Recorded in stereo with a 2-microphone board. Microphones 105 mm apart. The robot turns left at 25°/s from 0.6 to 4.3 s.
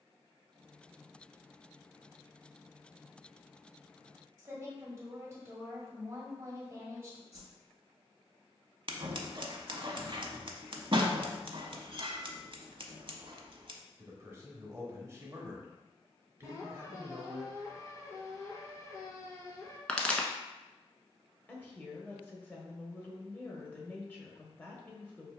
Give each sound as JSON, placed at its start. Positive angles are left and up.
{"t": 4.4, "sound": "a woman speaking", "side_deg": -30, "distance_m": 1.3}
{"t": 7.3, "sound": "a whoosh", "side_deg": 85, "distance_m": 1.0}
{"t": 8.9, "sound": "scissors", "side_deg": -50, "distance_m": 0.5}
{"t": 14.0, "sound": "a man speaking", "side_deg": -25, "distance_m": 1.0}
{"t": 16.4, "sound": "a squeak", "side_deg": 30, "distance_m": 1.2}
{"t": 19.9, "sound": "a pop", "side_deg": 10, "distance_m": 0.6}
{"t": 21.5, "sound": "a woman speaking", "side_deg": 20, "distance_m": 1.0}